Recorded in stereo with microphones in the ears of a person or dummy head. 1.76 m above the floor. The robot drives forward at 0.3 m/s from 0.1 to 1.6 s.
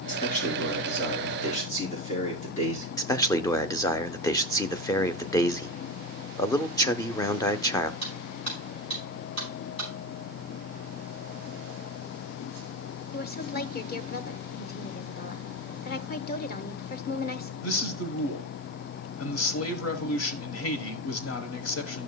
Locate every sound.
0.1 s a man speaking: 40° left (ahead or behind), 4 m; by 2.9 s 35° left (ahead or behind), 4.5 m
3.0 s a man speaking: 15° left (ahead or behind), 0.6 m
8.0 s cutlery clinking: 30° left (ahead or behind), 4.5 m
13.1 s a woman speaking: 60° left (ahead or behind), 1.1 m
17.6 s a man speaking: 80° left, 1.3 m